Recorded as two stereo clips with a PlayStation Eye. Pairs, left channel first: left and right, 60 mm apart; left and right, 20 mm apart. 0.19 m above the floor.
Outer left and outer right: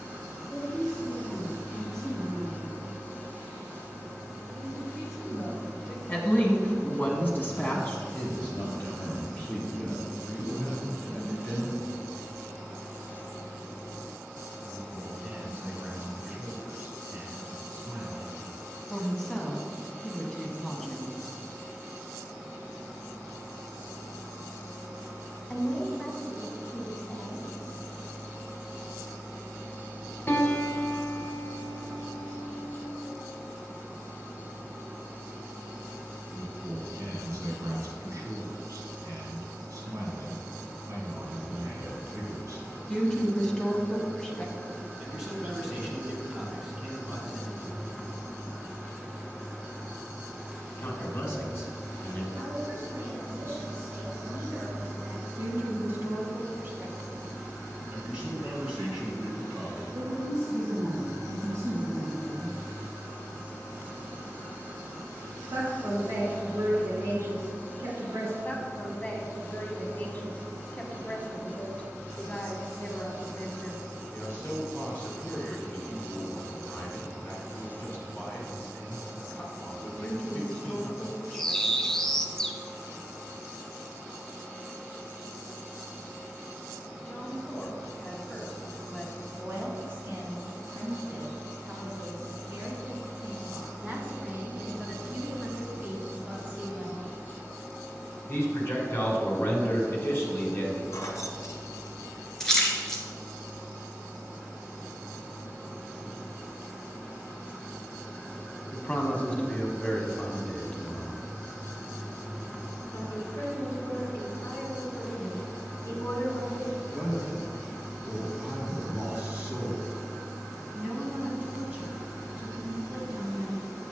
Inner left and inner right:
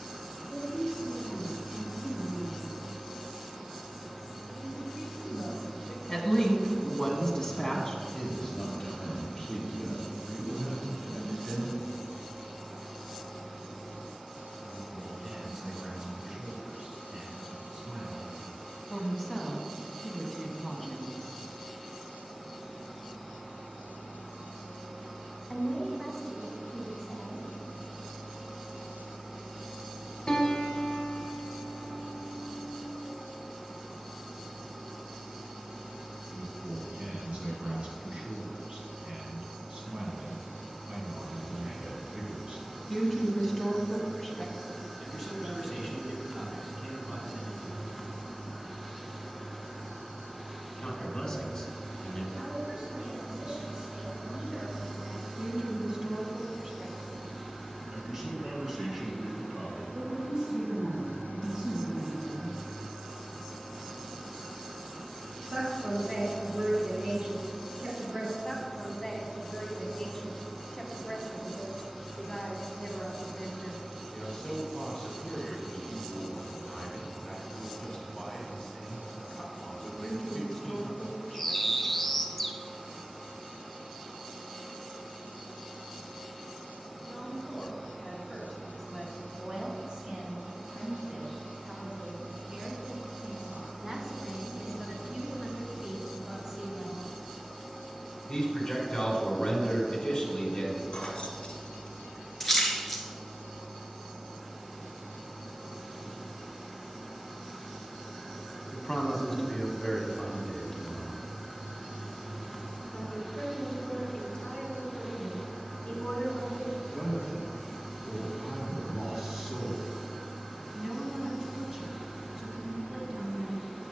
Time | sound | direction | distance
0.5 | a woman speaking | 15° left (ahead or behind) | 2.5 m
4.5 | a woman speaking | 5° right (ahead or behind) | 2.5 m
6.1 | a woman speaking | 30° left (ahead or behind) | 1.4 m
8.2 | a man speaking | 20° left (ahead or behind) | 2.5 m
14.6 | a man speaking | 25° right (ahead or behind) | 1.4 m
18.9 | a woman speaking | 10° left (ahead or behind) | 1.3 m
25.5 | a woman speaking | 20° left (ahead or behind) | 1.1 m
30.3 | a piano | 35° left (ahead or behind) | 0.9 m
36.3 | a man speaking | 60° right (ahead or behind) | 2 m
42.9 | a woman speaking | 10° left (ahead or behind) | 1.2 m
45.0 | a man speaking | 10° right (ahead or behind) | 1.7 m
50.8 | a man speaking | 35° left (ahead or behind) | 1.2 m
52.4 | a woman speaking | 30° right (ahead or behind) | 1.8 m
55.4 | a woman speaking | 35° right (ahead or behind) | 1.5 m
57.9 | a man speaking | 20° right (ahead or behind) | 2.5 m
59.9 | a woman speaking | 40° right (ahead or behind) | 1.8 m
65.5 | a woman speaking | 50° right (ahead or behind) | 2.5 m
68.4 | a woman speaking | 25° left (ahead or behind) | 1.0 m
74.1 | a man speaking | 25° left (ahead or behind) | 2.5 m
80.0 | a woman speaking | 20° left (ahead or behind) | 1.0 m
81.3 | a bird | 10° left (ahead or behind) | 0.5 m
87.0 | a woman speaking | 10° left (ahead or behind) | 1.0 m
89.4 | a woman speaking | 40° right (ahead or behind) | 2.5 m
93.8 | a woman speaking | 25° right (ahead or behind) | 1.8 m
98.3 | a man speaking | 35° left (ahead or behind) | 1.7 m
100.9 | keys jangling | 50° left (ahead or behind) | 1.0 m
102.4 | a splash | 5° left (ahead or behind) | 1.4 m
108.7 | a man speaking | 20° left (ahead or behind) | 1.0 m
112.9 | a woman speaking | 40° left (ahead or behind) | 1.7 m
116.8 | a man speaking | 20° right (ahead or behind) | 1.7 m
120.7 | a woman speaking | 30° right (ahead or behind) | 1.6 m